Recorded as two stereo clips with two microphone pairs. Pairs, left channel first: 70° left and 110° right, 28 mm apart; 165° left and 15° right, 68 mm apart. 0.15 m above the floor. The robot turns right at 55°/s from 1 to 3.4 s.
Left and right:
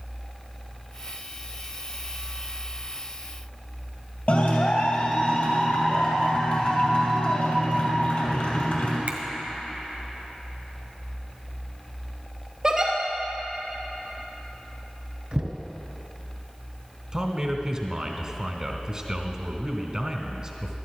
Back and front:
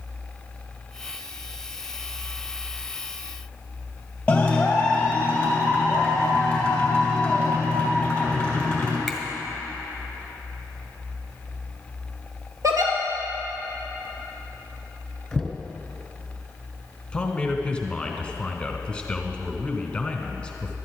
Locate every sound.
4.3 s a clap: 90° left, 3.5 m
9.1 s a finger snap: 105° right, 1.7 m
12.6 s a giggle: 45° right, 2.5 m
15.3 s knocking: 110° right, 1.6 m
17.1 s a man speaking: 140° right, 1.2 m